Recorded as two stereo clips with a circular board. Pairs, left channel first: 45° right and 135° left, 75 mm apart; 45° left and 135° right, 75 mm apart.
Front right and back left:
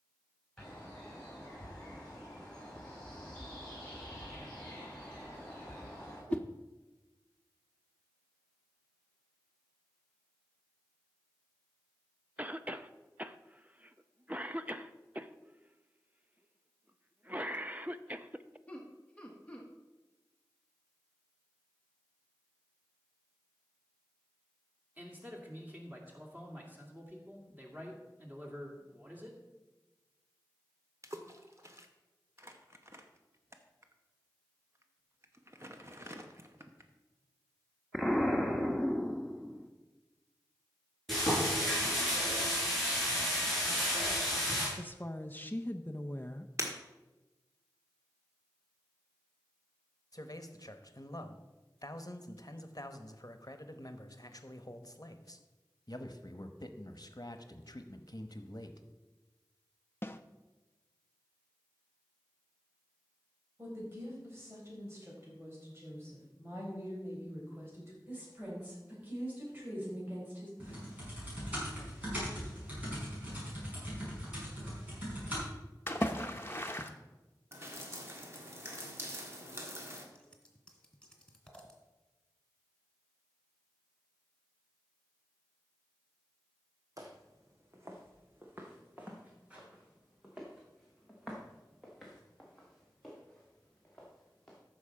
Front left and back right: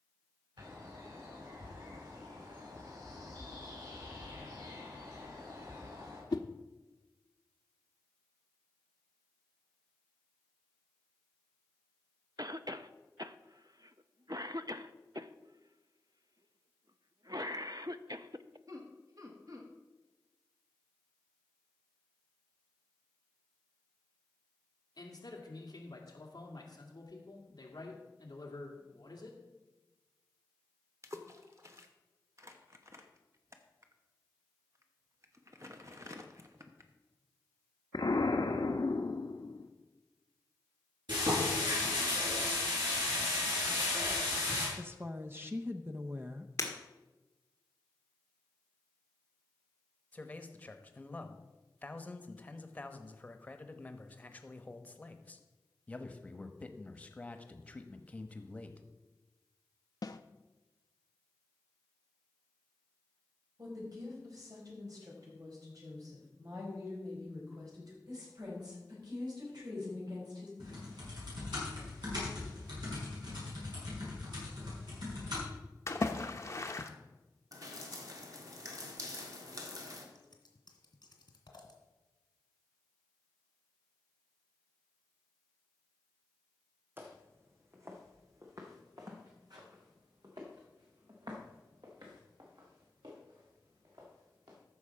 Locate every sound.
0.6 s a bird: 125° right, 5.5 m
6.3 s a whoosh: 25° left, 0.7 m
12.4 s a cough: 160° right, 0.5 m
18.7 s laughter: 115° right, 1.5 m
25.0 s a man speaking: 70° left, 2 m
31.0 s a splash: straight behind, 1.0 m
32.4 s crumpling: 175° right, 0.9 m
37.9 s an explosion: 45° left, 0.8 m
41.1 s frying: 135° right, 5 m
44.8 s a woman speaking: 95° right, 0.6 m
46.6 s breaking glass: 90° left, 1.5 m
50.1 s a man speaking: 20° right, 0.9 m
55.9 s a man speaking: 25° right, 0.9 m
60.0 s a snare drum: 15° left, 0.5 m
63.6 s a woman speaking: 170° right, 4 m
68.1 s a woman speaking: 160° right, 5 m
70.6 s typing on a keyboard: 155° right, 5.5 m
75.9 s a splash: 10° left, 0.9 m
77.5 s dripping: 170° right, 1.6 m
80.2 s scissors: 35° left, 1.8 m
87.0 s footsteps: 170° left, 1.9 m; by 94.6 s 125° right, 4.5 m